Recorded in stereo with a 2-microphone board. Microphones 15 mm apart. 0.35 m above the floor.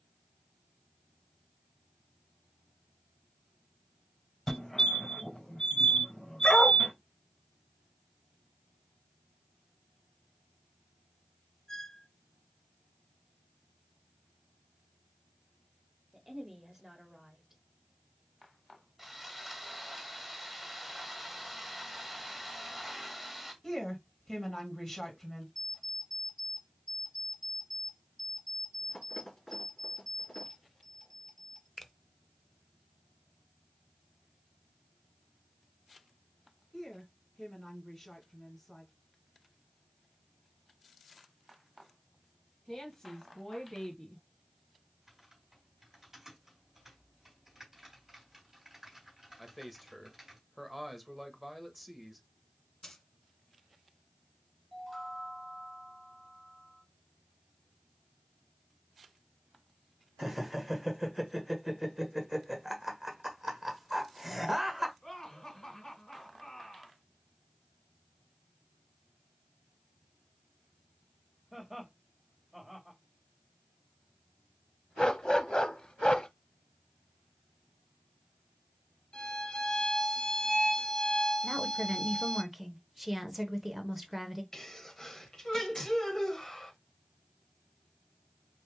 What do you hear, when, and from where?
4.5 s a fire alarm: 35° left (ahead or behind), 3 m
6.4 s a dog barking: 75° left (ahead or behind), 1.6 m
11.7 s a squeak: 45° left (ahead or behind), 2.5 m
16.1 s a woman speaking: 25° right (ahead or behind), 1.3 m
19.0 s sawing: 15° right (ahead or behind), 1.8 m
23.6 s a woman speaking: 15° left (ahead or behind), 1.9 m
25.6 s an alarm clock: 35° left (ahead or behind), 2 m
31.8 s a finger snap: 10° left (ahead or behind), 0.8 m
36.7 s a woman speaking: 15° left (ahead or behind), 3 m
42.7 s a woman speaking: 25° left (ahead or behind), 2 m
45.1 s typing on a keyboard: 15° right (ahead or behind), 3 m
49.4 s a man speaking: centre (ahead or behind), 1.2 m
52.8 s a dropped coin: 40° left (ahead or behind), 1.6 m
54.7 s a chime: centre (ahead or behind), 1.7 m
60.2 s laughter: 15° right (ahead or behind), 1.1 m
65.0 s laughter: 40° left (ahead or behind), 2.5 m
71.5 s laughter: 10° right (ahead or behind), 1.7 m
75.0 s a dog barking: 70° left (ahead or behind), 0.6 m
79.1 s a violin: 90° left, 1.9 m
81.4 s a woman speaking: 10° right (ahead or behind), 0.9 m
84.5 s a sneeze: 30° left (ahead or behind), 1.9 m